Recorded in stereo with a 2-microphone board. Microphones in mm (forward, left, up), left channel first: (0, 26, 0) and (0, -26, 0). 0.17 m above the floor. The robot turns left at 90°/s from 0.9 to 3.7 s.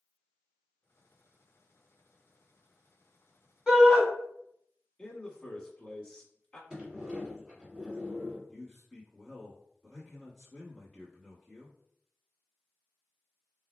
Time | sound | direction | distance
3.7 | a shout | 15° right (ahead or behind) | 1.1 m
5.0 | a man speaking | 20° left (ahead or behind) | 1.1 m
6.7 | a sliding door | 20° right (ahead or behind) | 1.7 m
8.5 | a man speaking | 10° left (ahead or behind) | 1.1 m